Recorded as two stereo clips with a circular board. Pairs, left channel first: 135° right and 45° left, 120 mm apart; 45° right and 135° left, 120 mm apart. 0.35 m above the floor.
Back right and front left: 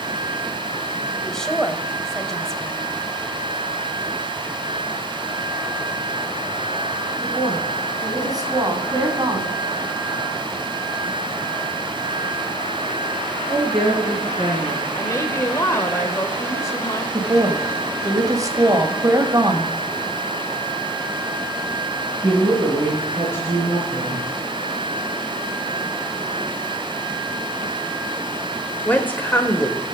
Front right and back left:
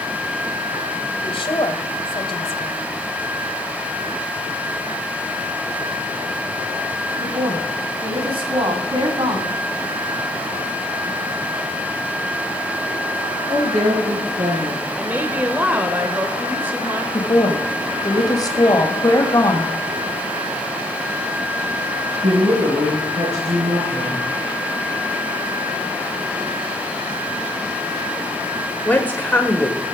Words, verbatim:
"You sure?" said Jasper. The boy, the little squaw, where gone? Oh, there will be crying. I may be allowed, I hope, the use of my... The boy, the little squaw, where gone? You literally had to do nothing. Whence come you?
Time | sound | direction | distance
1.2 | a woman speaking | 50° right | 1.5 m
7.2 | a woman speaking | 100° left | 3 m
13.5 | a woman speaking | 135° left | 5.5 m
14.9 | a woman speaking | 165° right | 0.9 m
17.1 | a woman speaking | 5° right | 1.9 m
22.2 | a woman speaking | 115° left | 6 m
28.9 | a woman speaking | 90° right | 1.0 m